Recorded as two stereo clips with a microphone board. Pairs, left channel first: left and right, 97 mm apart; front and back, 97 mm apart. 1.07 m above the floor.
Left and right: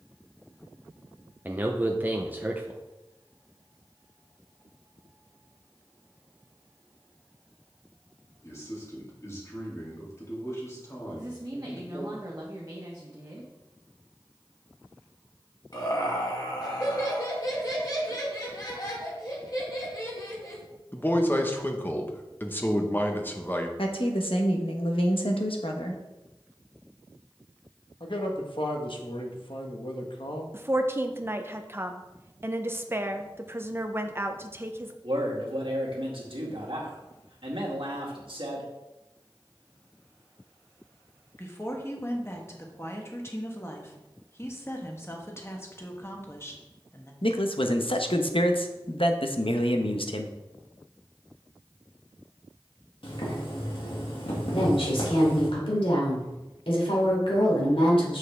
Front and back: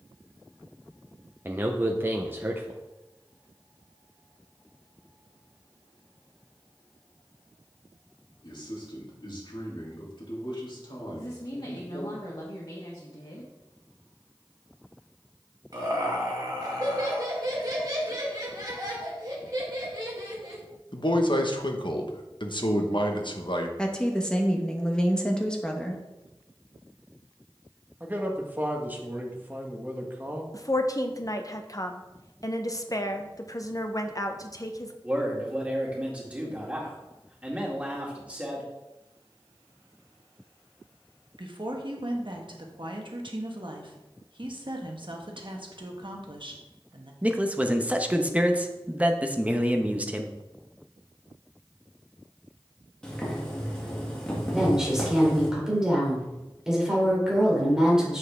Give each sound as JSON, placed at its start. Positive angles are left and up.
{"t": 1.4, "sound": "a man speaking", "azimuth_deg": -140, "distance_m": 0.6}
{"t": 8.4, "sound": "a man speaking", "azimuth_deg": 30, "distance_m": 2.5}
{"t": 11.2, "sound": "a woman speaking", "azimuth_deg": -30, "distance_m": 1.4}
{"t": 15.7, "sound": "laughter", "azimuth_deg": 135, "distance_m": 1.9}
{"t": 20.9, "sound": "a man speaking", "azimuth_deg": 25, "distance_m": 1.0}
{"t": 23.8, "sound": "a woman speaking", "azimuth_deg": 80, "distance_m": 1.2}
{"t": 28.0, "sound": "a man speaking", "azimuth_deg": 110, "distance_m": 1.3}
{"t": 30.5, "sound": "a woman speaking", "azimuth_deg": -35, "distance_m": 0.7}
{"t": 35.0, "sound": "a man speaking", "azimuth_deg": -105, "distance_m": 2.0}
{"t": 41.4, "sound": "a woman speaking", "azimuth_deg": 150, "distance_m": 1.3}
{"t": 47.2, "sound": "a man speaking", "azimuth_deg": 105, "distance_m": 0.8}
{"t": 53.0, "sound": "boiling", "azimuth_deg": 80, "distance_m": 2.0}
{"t": 54.5, "sound": "a woman speaking", "azimuth_deg": 95, "distance_m": 3.0}